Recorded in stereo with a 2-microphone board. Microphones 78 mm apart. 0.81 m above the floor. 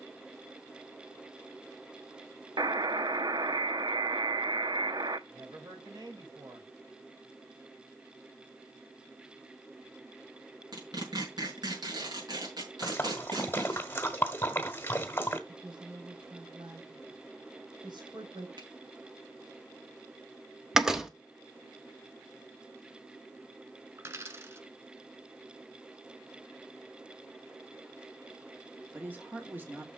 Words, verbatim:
Never heard your name before. Because the neighbor turned black. He squirted like... But his heart was not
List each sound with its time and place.
2.6 s a buzzer: 70° right (ahead or behind), 1.0 m
5.3 s a man speaking: 80° right, 4.5 m
10.7 s tearing paper: 65° right (ahead or behind), 5 m
12.8 s a splash: 30° left (ahead or behind), 1.2 m
15.5 s a woman speaking: 85° right, 3.5 m
18.6 s a finger snap: 80° right, 5 m
20.8 s a door slam: 5° right (ahead or behind), 1.2 m
24.0 s a dropped coin: 35° right (ahead or behind), 1.6 m
28.9 s a man speaking: 25° right (ahead or behind), 2.5 m